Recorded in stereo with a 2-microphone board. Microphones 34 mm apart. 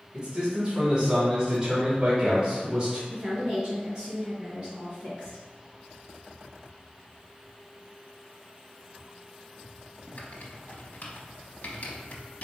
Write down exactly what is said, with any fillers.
Its distance from the Sun is determined by Gauss was two. We found an agent and soon had matters all fixed.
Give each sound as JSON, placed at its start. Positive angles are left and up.
{"t": 0.1, "sound": "a man speaking", "side_deg": -25, "distance_m": 1.2}
{"t": 3.1, "sound": "a woman speaking", "side_deg": -25, "distance_m": 1.9}
{"t": 10.1, "sound": "typing on a keyboard", "side_deg": 50, "distance_m": 0.6}